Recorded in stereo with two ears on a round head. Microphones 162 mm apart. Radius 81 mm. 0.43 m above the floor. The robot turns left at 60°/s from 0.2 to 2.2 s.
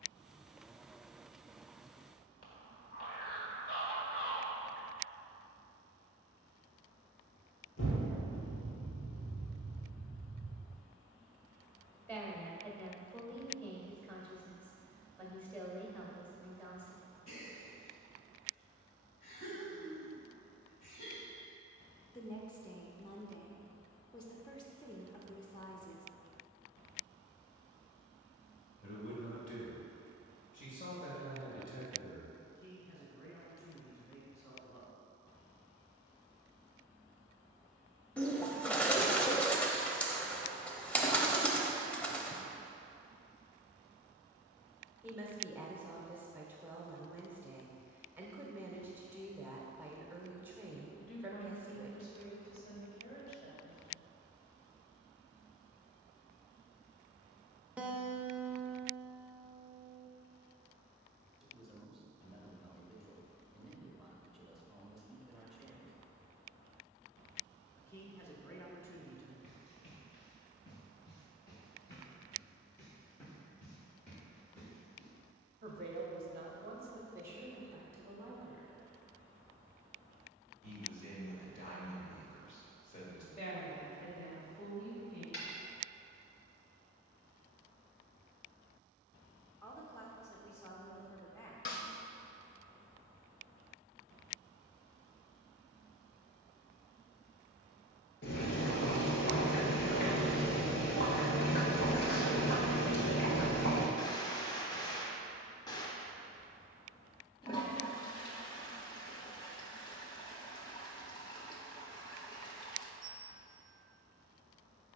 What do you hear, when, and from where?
2.4 s a man speaking: 50° left (ahead or behind), 1.7 m
7.8 s an explosion: 85° left, 2 m
12.1 s a woman speaking: 10° left (ahead or behind), 1.9 m
17.3 s a gasp: 45° left (ahead or behind), 1.8 m
22.1 s a woman speaking: 25° left (ahead or behind), 0.8 m
28.8 s a man speaking: 45° left (ahead or behind), 1.9 m
32.4 s a man speaking: 20° left (ahead or behind), 1.6 m
38.2 s a bird: 5° left (ahead or behind), 0.6 m
45.0 s a woman speaking: 10° right (ahead or behind), 1.0 m
51.0 s a woman speaking: 50° left (ahead or behind), 1.9 m
57.8 s a guitar: 10° right (ahead or behind), 0.6 m
61.4 s a man speaking: centre (ahead or behind), 1.3 m
67.8 s a man speaking: 15° left (ahead or behind), 0.9 m
69.4 s running footsteps: 40° left (ahead or behind), 1.7 m; by 75.1 s 5° left (ahead or behind), 4 m
75.6 s a woman speaking: 30° right (ahead or behind), 0.8 m
77.1 s a woman speaking: 15° right (ahead or behind), 1.1 m
80.6 s a man speaking: 45° left (ahead or behind), 1.7 m
83.4 s a woman speaking: 45° left (ahead or behind), 2 m
85.3 s a snare drum: 60° left (ahead or behind), 1.1 m
89.6 s a woman speaking: 15° left (ahead or behind), 0.8 m
91.7 s a snare drum: 55° left (ahead or behind), 0.6 m
98.2 s boiling: 65° left (ahead or behind), 1.4 m
104.0 s a gunshot: 20° left (ahead or behind), 0.6 m
107.4 s a toilet flushing: 25° left (ahead or behind), 0.7 m
113.0 s a bell: 5° left (ahead or behind), 2.0 m